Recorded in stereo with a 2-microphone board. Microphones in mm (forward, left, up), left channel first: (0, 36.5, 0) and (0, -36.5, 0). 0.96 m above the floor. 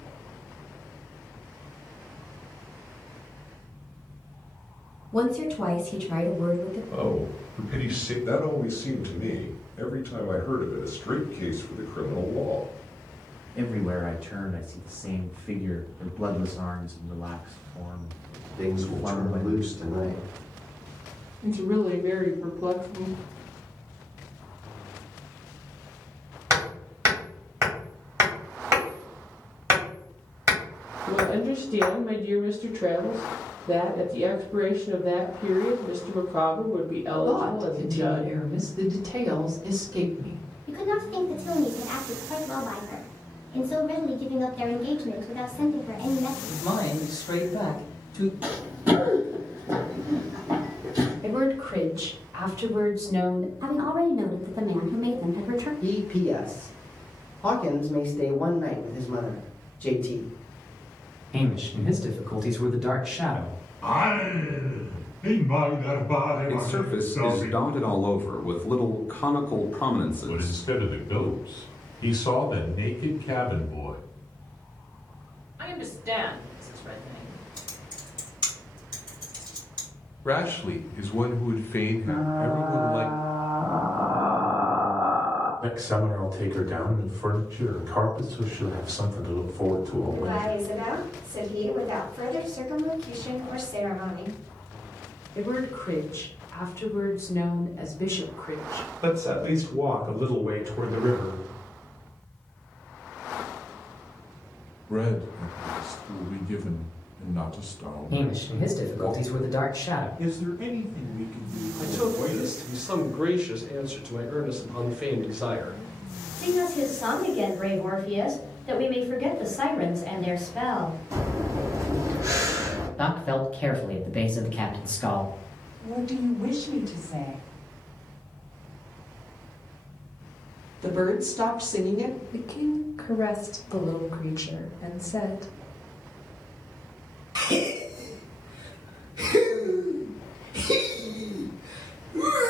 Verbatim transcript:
Once or twice he tried a word with the... Oh, for pity's sake, that always seemed to me, every time I heard of it, a straight case for the criminal law. Everywhere I turn, I see the same figure, with bloodless arms and relaxed form. Things will turn loose tonight. It's really very perplexing. You will understand, my dear Mister Travels, that at the expiration of that period, Mister Micawber would be eligible as a judge. But, Aramis, the details escape me. You could not think the Tonys had acted quite well by her, in so readily giving up their engagement without sending her any message. Mine straight back to... Edward Cridge, afterwards known... Having already noted that the man who made them had returned. E P S Hawkins may stay one night with his mother, J T Hamish and his difficulties were the dark shadow. Its surface is dotted all over with little conical prominences. But instead of the goats, he saw the naked cabin boy. I understand, Missus Redmayne. Rashleigh is one who would fain have everyone like... Next summer I'll take her down in furniture and carpets so she'll have something to look forward to all winter. Glad, Isabel, said he, without further circumlocution or ceremony. Edward Cridge, afterwards known as Bishop Cridge. Let's at least walk a little way toward the river. Bread, at least, will be given, and not a stone. Hamish and his difficulties were the dark shadow. Is there anything we can do? I took this to be some gracious answer to my earnest and unfeigned desire. Sing us his song again, brave Orpheus, that we may forget the sirens and their spell. Buck felt carefully at the base of the captain's skull. What do you wish me to say? The bird stopped singing it. The king caressed the little creature and said,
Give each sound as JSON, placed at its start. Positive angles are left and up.
{"t": 5.1, "sound": "a woman speaking", "side_deg": 5, "distance_m": 1.4}
{"t": 6.9, "sound": "a man speaking", "side_deg": -15, "distance_m": 0.9}
{"t": 8.2, "sound": "a man speaking", "side_deg": 30, "distance_m": 0.8}
{"t": 13.6, "sound": "a man speaking", "side_deg": -15, "distance_m": 0.7}
{"t": 18.6, "sound": "a man speaking", "side_deg": -55, "distance_m": 1.5}
{"t": 21.4, "sound": "a woman speaking", "side_deg": -30, "distance_m": 0.7}
{"t": 26.5, "sound": "hammering", "side_deg": -40, "distance_m": 1.6}
{"t": 31.1, "sound": "a woman speaking", "side_deg": -25, "distance_m": 1.1}
{"t": 37.2, "sound": "a woman speaking", "side_deg": -55, "distance_m": 1.4}
{"t": 40.7, "sound": "a woman speaking", "side_deg": 20, "distance_m": 1.0}
{"t": 46.5, "sound": "a man speaking", "side_deg": 65, "distance_m": 0.7}
{"t": 48.4, "sound": "running footsteps", "side_deg": -20, "distance_m": 1.0}
{"t": 51.2, "sound": "a woman speaking", "side_deg": -45, "distance_m": 1.4}
{"t": 53.6, "sound": "a woman speaking", "side_deg": -55, "distance_m": 0.7}
{"t": 55.8, "sound": "a man speaking", "side_deg": 20, "distance_m": 0.9}
{"t": 61.3, "sound": "a man speaking", "side_deg": -5, "distance_m": 1.0}
{"t": 63.8, "sound": "singing", "side_deg": 15, "distance_m": 1.3}
{"t": 66.5, "sound": "a man speaking", "side_deg": 25, "distance_m": 0.5}
{"t": 70.3, "sound": "a man speaking", "side_deg": 65, "distance_m": 0.9}
{"t": 75.6, "sound": "a woman speaking", "side_deg": -35, "distance_m": 1.5}
{"t": 77.6, "sound": "typing on a keyboard", "side_deg": -75, "distance_m": 1.9}
{"t": 80.2, "sound": "a man speaking", "side_deg": 30, "distance_m": 0.5}
{"t": 82.0, "sound": "frying", "side_deg": -50, "distance_m": 1.9}
{"t": 85.6, "sound": "a man speaking", "side_deg": -50, "distance_m": 1.8}
{"t": 90.1, "sound": "a woman speaking", "side_deg": -65, "distance_m": 1.6}
{"t": 95.3, "sound": "a woman speaking", "side_deg": 40, "distance_m": 0.8}
{"t": 99.0, "sound": "a man speaking", "side_deg": -45, "distance_m": 1.0}
{"t": 104.9, "sound": "a man speaking", "side_deg": 5, "distance_m": 0.5}
{"t": 108.1, "sound": "a man speaking", "side_deg": 55, "distance_m": 0.8}
{"t": 110.2, "sound": "a man speaking", "side_deg": -25, "distance_m": 0.8}
{"t": 111.8, "sound": "a man speaking", "side_deg": -10, "distance_m": 0.8}
{"t": 116.4, "sound": "a woman speaking", "side_deg": 10, "distance_m": 1.2}
{"t": 121.1, "sound": "breathing", "side_deg": -45, "distance_m": 0.7}
{"t": 123.0, "sound": "a man speaking", "side_deg": 15, "distance_m": 0.7}
{"t": 125.8, "sound": "a woman speaking", "side_deg": -60, "distance_m": 1.8}
{"t": 130.8, "sound": "a woman speaking", "side_deg": -60, "distance_m": 1.2}
{"t": 132.3, "sound": "a woman speaking", "side_deg": 45, "distance_m": 0.6}
{"t": 137.3, "sound": "a gasp", "side_deg": -65, "distance_m": 1.1}